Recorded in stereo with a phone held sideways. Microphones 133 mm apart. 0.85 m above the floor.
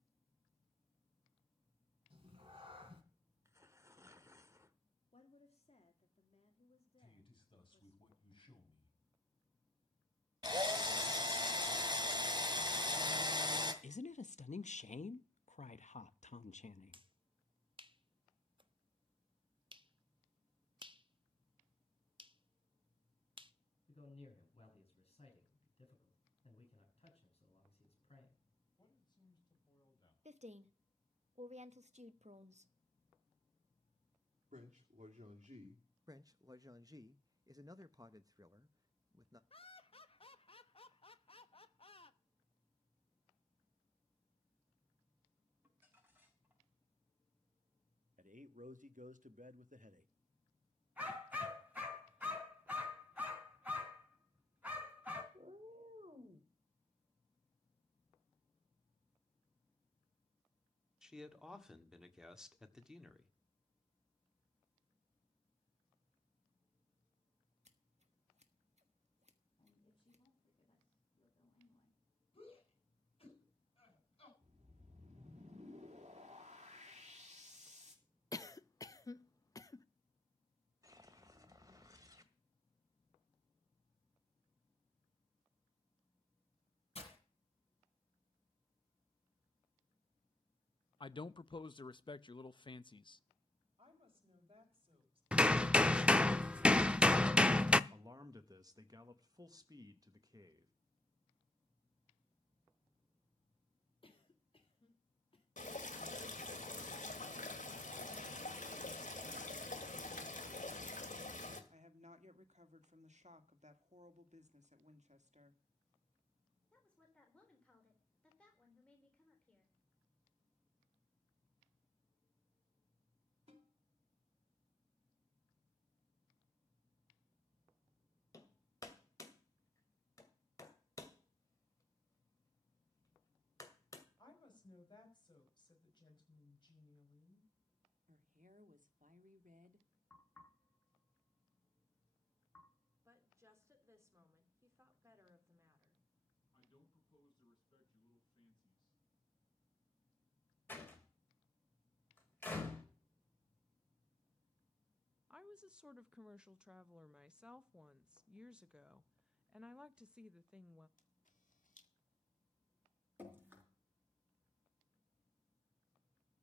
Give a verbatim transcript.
One would have said that the man who was dead... It is thus with what you show me. Isn't it a stunning shame? Cried hot Tom Channing. We go near him while he is reciting will be difficult, and we cannot touch him so long as he is praying. What it seems to boil down. Fifteen. Oriental stewed prawns. French La Jongie. French La Jongie is another potted thriller with not. At eight, Rosie goes to bed with a headache. She had often been a guest at the deanery. Only if she won't forget us, we'll go anyway. I don't propose to respect your little fancies. I must know that soap. Alarmed at this, they galloped full speed to the cave. I have not yet recovered from the shock of that horrible business at Winchester. That was what that woman called it, the fat one who made me come up here. I must know that soap, said the gentleman genially. Her hair was fiery red. But just at this moment, he thought better of the matter. I don't propose to respect your little fancies. I was a sort of commercial traveler myself once, years ago, and I like to see the thing well.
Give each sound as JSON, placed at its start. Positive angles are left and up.
{"t": 2.1, "sound": "a cat meowing", "side_deg": -45, "distance_m": 3.0}
{"t": 3.5, "sound": "tearing paper", "side_deg": -20, "distance_m": 1.1}
{"t": 5.1, "sound": "a woman speaking", "side_deg": 50, "distance_m": 2.5}
{"t": 7.0, "sound": "a man speaking", "side_deg": 40, "distance_m": 5.0}
{"t": 10.4, "sound": "a drill", "side_deg": -35, "distance_m": 2.0}
{"t": 13.8, "sound": "a woman speaking", "side_deg": 65, "distance_m": 0.7}
{"t": 16.9, "sound": "a finger snap", "side_deg": -40, "distance_m": 0.9}
{"t": 23.9, "sound": "a man speaking", "side_deg": 50, "distance_m": 8.0}
{"t": 28.8, "sound": "a man speaking", "side_deg": 35, "distance_m": 6.0}
{"t": 30.2, "sound": "a woman speaking", "side_deg": -60, "distance_m": 1.2}
{"t": 34.5, "sound": "a man speaking", "side_deg": -65, "distance_m": 2.5}
{"t": 36.1, "sound": "a man speaking", "side_deg": -25, "distance_m": 0.7}
{"t": 39.5, "sound": "laughter", "side_deg": 45, "distance_m": 1.1}
{"t": 45.6, "sound": "crumpling", "side_deg": -15, "distance_m": 4.5}
{"t": 48.2, "sound": "a man speaking", "side_deg": -75, "distance_m": 1.0}
{"t": 51.0, "sound": "a dog barking", "side_deg": -10, "distance_m": 3.5}
{"t": 55.3, "sound": "a cat meowing", "side_deg": -50, "distance_m": 1.6}
{"t": 61.0, "sound": "a man speaking", "side_deg": -5, "distance_m": 1.6}
{"t": 67.7, "sound": "scissors", "side_deg": -55, "distance_m": 1.4}
{"t": 69.6, "sound": "a woman speaking", "side_deg": 40, "distance_m": 7.5}
{"t": 72.3, "sound": "a shout", "side_deg": 45, "distance_m": 8.5}
{"t": 74.4, "sound": "a whoosh", "side_deg": -60, "distance_m": 3.0}
{"t": 78.3, "sound": "a cough", "side_deg": 25, "distance_m": 0.6}
{"t": 80.8, "sound": "a whoosh", "side_deg": -25, "distance_m": 1.8}
{"t": 87.0, "sound": "breaking glass", "side_deg": 50, "distance_m": 8.0}
{"t": 91.0, "sound": "a man speaking", "side_deg": 40, "distance_m": 0.7}
{"t": 93.8, "sound": "a woman speaking", "side_deg": -45, "distance_m": 4.5}
{"t": 95.3, "sound": "hammering", "side_deg": -10, "distance_m": 0.5}
{"t": 97.9, "sound": "a man speaking", "side_deg": -30, "distance_m": 1.2}
{"t": 104.0, "sound": "a cough", "side_deg": 40, "distance_m": 3.0}
{"t": 105.6, "sound": "dripping", "side_deg": 75, "distance_m": 2.5}
{"t": 111.7, "sound": "a woman speaking", "side_deg": -60, "distance_m": 1.8}
{"t": 116.7, "sound": "a woman speaking", "side_deg": 10, "distance_m": 3.5}
{"t": 123.5, "sound": "a snare drum", "side_deg": -45, "distance_m": 4.0}
{"t": 128.3, "sound": "hammering", "side_deg": 25, "distance_m": 2.0}
{"t": 134.2, "sound": "a woman speaking", "side_deg": 35, "distance_m": 5.5}
{"t": 138.1, "sound": "a woman speaking", "side_deg": -80, "distance_m": 1.6}
{"t": 140.1, "sound": "knocking", "side_deg": 10, "distance_m": 6.5}
{"t": 143.1, "sound": "a woman speaking", "side_deg": -20, "distance_m": 3.0}
{"t": 146.5, "sound": "a man speaking", "side_deg": 35, "distance_m": 7.5}
{"t": 150.7, "sound": "a door slam", "side_deg": 15, "distance_m": 3.5}
{"t": 155.3, "sound": "a woman speaking", "side_deg": -5, "distance_m": 0.6}
{"t": 161.0, "sound": "a camera shutter", "side_deg": 75, "distance_m": 1.6}
{"t": 163.2, "sound": "dripping", "side_deg": -15, "distance_m": 4.5}